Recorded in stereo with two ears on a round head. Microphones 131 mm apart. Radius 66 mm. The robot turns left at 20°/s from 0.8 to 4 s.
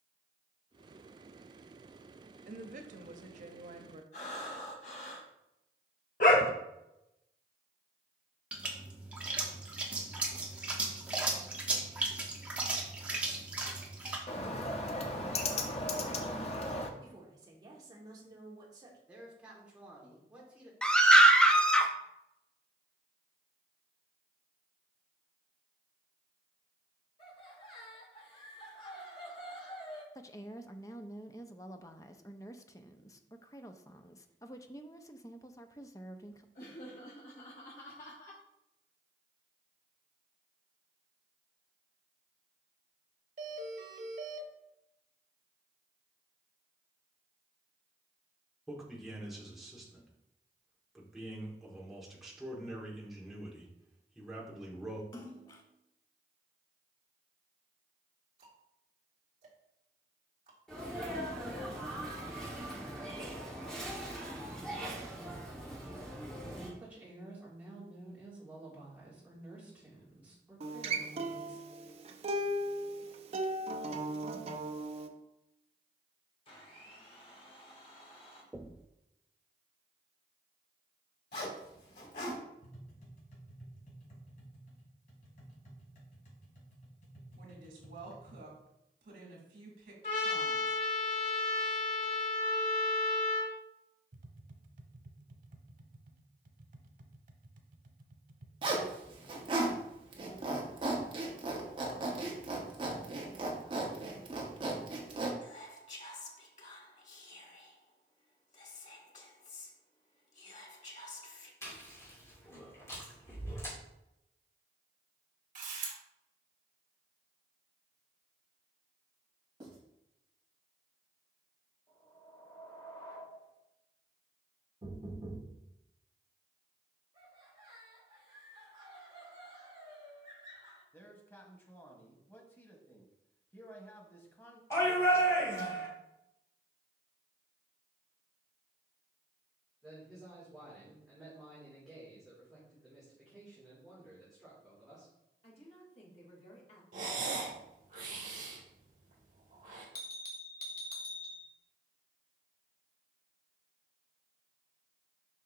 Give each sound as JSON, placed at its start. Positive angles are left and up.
{"t": 2.5, "sound": "a woman speaking", "azimuth_deg": -95, "distance_m": 0.8}
{"t": 4.1, "sound": "breathing", "side_deg": 55, "distance_m": 1.4}
{"t": 6.2, "sound": "a dog barking", "side_deg": 65, "distance_m": 1.3}
{"t": 8.5, "sound": "a splash", "side_deg": -10, "distance_m": 1.2}
{"t": 14.3, "sound": "a bird", "side_deg": 45, "distance_m": 0.8}
{"t": 17.0, "sound": "a woman speaking", "side_deg": -30, "distance_m": 1.8}
{"t": 19.1, "sound": "a man speaking", "side_deg": -10, "distance_m": 2.0}
{"t": 20.8, "sound": "a scream", "side_deg": 5, "distance_m": 0.8}
{"t": 27.2, "sound": "laughter", "side_deg": 45, "distance_m": 3.0}
{"t": 30.1, "sound": "a woman speaking", "side_deg": 25, "distance_m": 0.5}
{"t": 36.5, "sound": "laughter", "side_deg": 65, "distance_m": 1.6}
{"t": 43.4, "sound": "a doorbell", "side_deg": -55, "distance_m": 1.4}
{"t": 48.7, "sound": "a man speaking", "side_deg": -5, "distance_m": 1.9}
{"t": 55.1, "sound": "a splash", "side_deg": 35, "distance_m": 1.1}
{"t": 58.4, "sound": "ticking", "side_deg": -50, "distance_m": 2.5}
{"t": 60.7, "sound": "a sneeze", "side_deg": 5, "distance_m": 2.0}
{"t": 66.8, "sound": "a woman speaking", "side_deg": -10, "distance_m": 2.5}
{"t": 70.6, "sound": "a guitar", "side_deg": -45, "distance_m": 0.7}
{"t": 76.5, "sound": "a blender", "side_deg": 40, "distance_m": 1.7}
{"t": 78.5, "sound": "knocking", "side_deg": -10, "distance_m": 0.7}
{"t": 81.3, "sound": "a zipper", "side_deg": 85, "distance_m": 3.5}
{"t": 82.6, "sound": "tapping", "side_deg": 55, "distance_m": 2.5}
{"t": 87.4, "sound": "a woman speaking", "side_deg": -65, "distance_m": 2.5}
{"t": 90.0, "sound": "a trumpet", "side_deg": 60, "distance_m": 2.5}
{"t": 94.1, "sound": "tapping", "side_deg": -65, "distance_m": 1.0}
{"t": 98.6, "sound": "a zipper", "side_deg": -35, "distance_m": 1.2}
{"t": 105.4, "sound": "whispering", "side_deg": 55, "distance_m": 1.9}
{"t": 111.6, "sound": "chewing", "side_deg": 20, "distance_m": 2.5}
{"t": 115.5, "sound": "a camera shutter", "side_deg": -60, "distance_m": 2.0}
{"t": 119.6, "sound": "writing", "side_deg": -30, "distance_m": 4.0}
{"t": 121.9, "sound": "a whoosh", "side_deg": 30, "distance_m": 2.0}
{"t": 124.8, "sound": "knocking", "side_deg": -30, "distance_m": 1.7}
{"t": 127.1, "sound": "laughter", "side_deg": -30, "distance_m": 3.5}
{"t": 130.9, "sound": "a man speaking", "side_deg": 15, "distance_m": 1.2}
{"t": 134.7, "sound": "a shout", "side_deg": 20, "distance_m": 4.0}
{"t": 139.8, "sound": "a man speaking", "side_deg": 0, "distance_m": 2.5}
{"t": 145.4, "sound": "a woman speaking", "side_deg": 45, "distance_m": 3.0}
{"t": 146.9, "sound": "breathing", "side_deg": -60, "distance_m": 3.5}
{"t": 149.9, "sound": "a bell", "side_deg": 75, "distance_m": 1.7}